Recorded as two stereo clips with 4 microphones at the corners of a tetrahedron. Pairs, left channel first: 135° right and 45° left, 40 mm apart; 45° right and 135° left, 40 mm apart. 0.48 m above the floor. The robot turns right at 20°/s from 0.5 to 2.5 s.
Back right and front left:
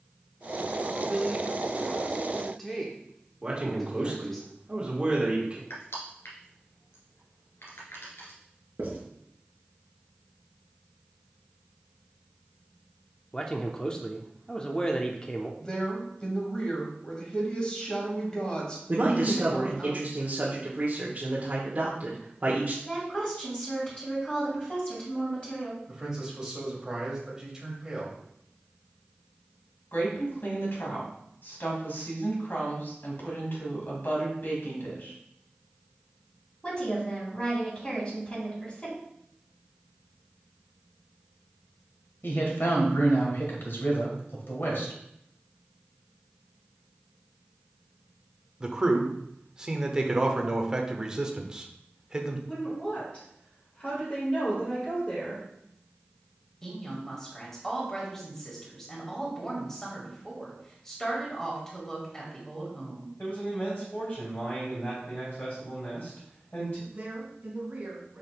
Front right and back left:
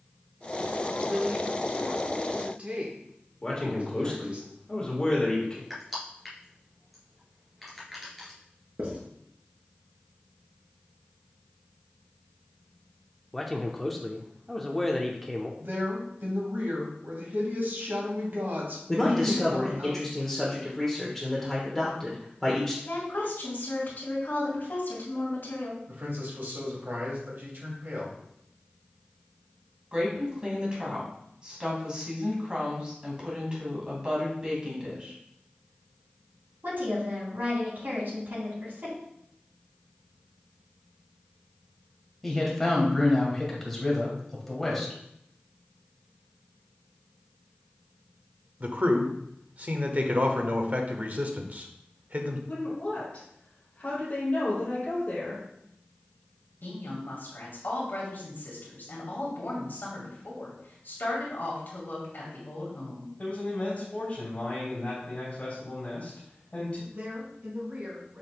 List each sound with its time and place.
1.1 s a woman speaking: 120° left, 1.0 m; by 4.4 s 145° left, 1.0 m
3.4 s a man speaking: 5° left, 1.6 m
5.7 s crushing: 140° right, 2.5 m
8.8 s writing: 95° left, 3 m
13.3 s a man speaking: 115° right, 0.7 m
15.6 s a woman speaking: 160° left, 2.5 m
18.9 s a man speaking: 45° left, 1.3 m
22.8 s a woman speaking: 75° right, 2.5 m
25.9 s a man speaking: 120° left, 3 m
29.9 s a woman speaking: 160° right, 3 m
36.6 s a woman speaking: 165° left, 4 m
42.2 s a man speaking: 125° right, 2.0 m
48.6 s a man speaking: 110° left, 1.1 m
52.5 s a woman speaking: 85° right, 2 m
56.6 s a woman speaking: 55° right, 2.5 m
63.2 s a man speaking: 95° right, 3 m
66.9 s a woman speaking: 105° left, 4 m